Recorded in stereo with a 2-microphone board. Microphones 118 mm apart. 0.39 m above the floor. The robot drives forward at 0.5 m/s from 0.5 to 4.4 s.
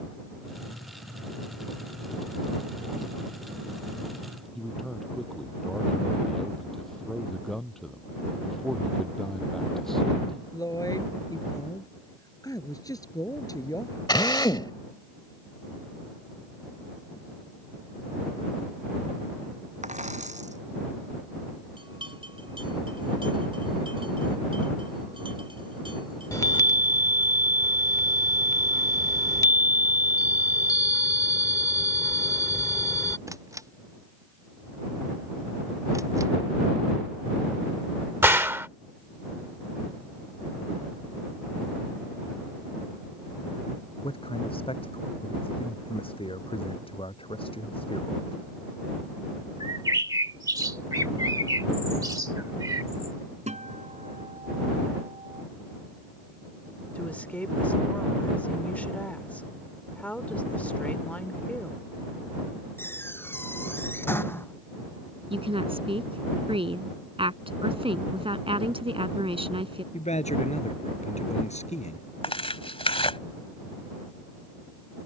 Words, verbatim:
He returned quickly, darting over the open to throw the gun to them before he could dive back to sleep. "Lloyd," he called, "I was just going to your..." What kind of spectacle could its inner hemisphere present to our terrestrial sphere world? To escape this moralizing, you should ask, how does the straight line feel? You cannot speak, breathe, act, or think without adding to the admiration I feel. You badgered another group into going skiing.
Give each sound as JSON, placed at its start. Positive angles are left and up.
{"t": 4.5, "sound": "a man speaking", "side_deg": 5}
{"t": 10.5, "sound": "a woman speaking", "side_deg": 30}
{"t": 14.1, "sound": "a drill", "side_deg": 40}
{"t": 19.8, "sound": "a dropped coin", "side_deg": -85}
{"t": 21.8, "sound": "a bell", "side_deg": -45}
{"t": 26.3, "sound": "a chime", "side_deg": 30}
{"t": 33.3, "sound": "a camera shutter", "side_deg": -25}
{"t": 38.2, "sound": "a gunshot", "side_deg": -20}
{"t": 44.0, "sound": "a man speaking", "side_deg": 50}
{"t": 49.6, "sound": "a bird", "side_deg": -30}
{"t": 53.5, "sound": "a guitar", "side_deg": -75}
{"t": 57.0, "sound": "a woman speaking", "side_deg": 15}
{"t": 62.8, "sound": "a door slam", "side_deg": 20}
{"t": 65.3, "sound": "a woman speaking", "side_deg": -50}
{"t": 69.9, "sound": "a man speaking", "side_deg": 75}
{"t": 72.2, "sound": "tearing paper", "side_deg": 50}